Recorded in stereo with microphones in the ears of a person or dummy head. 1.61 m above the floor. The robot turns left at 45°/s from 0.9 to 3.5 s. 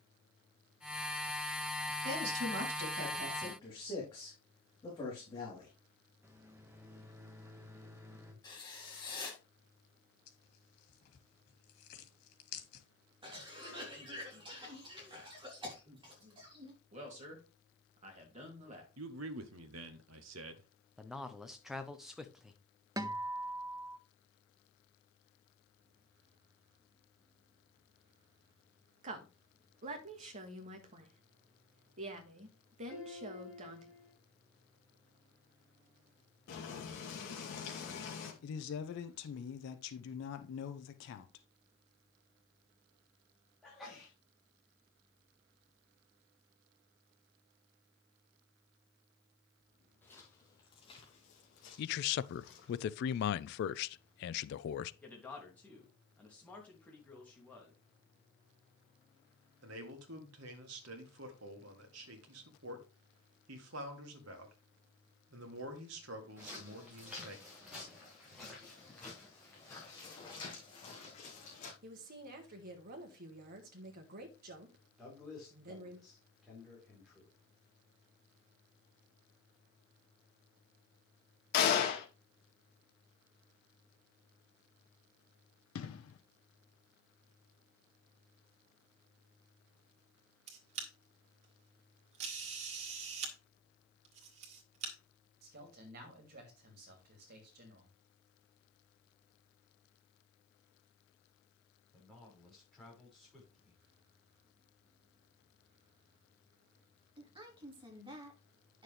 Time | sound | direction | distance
2.0 | a woman speaking | 65° right | 3.5 m
3.4 | a man speaking | 20° left (ahead or behind) | 3.5 m
6.2 | a microwave | 15° right (ahead or behind) | 1.7 m
8.4 | writing | 20° left (ahead or behind) | 3 m
10.3 | tearing paper | 60° left (ahead or behind) | 2 m
13.2 | a cough | 30° right (ahead or behind) | 3.5 m
16.9 | a man speaking | 40° right (ahead or behind) | 3 m
19.0 | a man speaking | 80° right | 0.9 m
21.0 | a man speaking | 5° right (ahead or behind) | 1.0 m
23.0 | a guitar | 20° right (ahead or behind) | 0.5 m
29.0 | a woman speaking | 45° right (ahead or behind) | 1.5 m
32.9 | a piano | 5° right (ahead or behind) | 7 m
36.5 | boiling | 65° left (ahead or behind) | 2.5 m
38.4 | a man speaking | 75° left (ahead or behind) | 1.0 m
43.6 | a sneeze | centre (ahead or behind) | 3.5 m
50.0 | footsteps | 10° left (ahead or behind) | 3 m
51.8 | a man speaking | 60° left (ahead or behind) | 0.5 m
55.0 | a man speaking | 10° left (ahead or behind) | 3 m
59.6 | a man speaking | 85° right | 1.9 m
66.4 | footsteps | 15° right (ahead or behind) | 7 m
71.8 | a woman speaking | 60° right (ahead or behind) | 1.8 m
75.0 | a man speaking | centre (ahead or behind) | 4 m
81.5 | a gunshot | 55° left (ahead or behind) | 1.6 m
85.8 | an explosion | 85° left | 1.1 m
90.5 | a camera shutter | 45° right (ahead or behind) | 1.7 m
95.4 | a man speaking | 60° right (ahead or behind) | 3 m
101.9 | a man speaking | centre (ahead or behind) | 6 m
107.2 | a woman speaking | 30° right (ahead or behind) | 2.5 m